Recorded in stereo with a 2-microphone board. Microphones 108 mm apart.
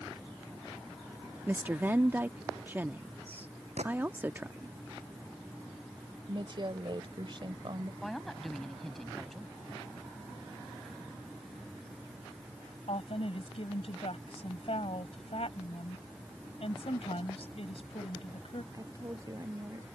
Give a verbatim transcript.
Mister Van Dyke Jennings. I also tried. Why, I'm not doing any hinting, Rachel. Often it is given to ducks and fowl to fatten them, and sometimes it is put into the purple. Closer on yours.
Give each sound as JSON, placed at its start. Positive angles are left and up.
{"t": 1.4, "sound": "a woman speaking", "side_deg": -20}
{"t": 3.8, "sound": "a gunshot", "side_deg": -80}
{"t": 6.3, "sound": "a woman speaking", "side_deg": -50}
{"t": 8.0, "sound": "a woman speaking", "side_deg": 0}
{"t": 12.9, "sound": "a woman speaking", "side_deg": 65}
{"t": 18.7, "sound": "a woman speaking", "side_deg": -30}